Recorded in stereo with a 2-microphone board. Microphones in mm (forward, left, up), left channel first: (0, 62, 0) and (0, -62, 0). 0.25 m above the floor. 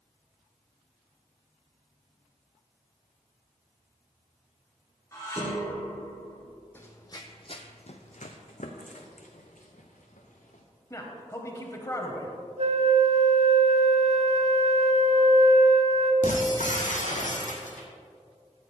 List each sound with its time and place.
5.1 s dishes clattering: 25° left (ahead or behind), 2.5 m
6.8 s running footsteps: 15° left (ahead or behind), 0.8 m; by 10.6 s 80° left, 1.9 m
10.9 s a man speaking: 25° left (ahead or behind), 1.2 m
12.6 s a flute: 55° right (ahead or behind), 0.5 m
16.2 s breaking glass: 85° left, 1.5 m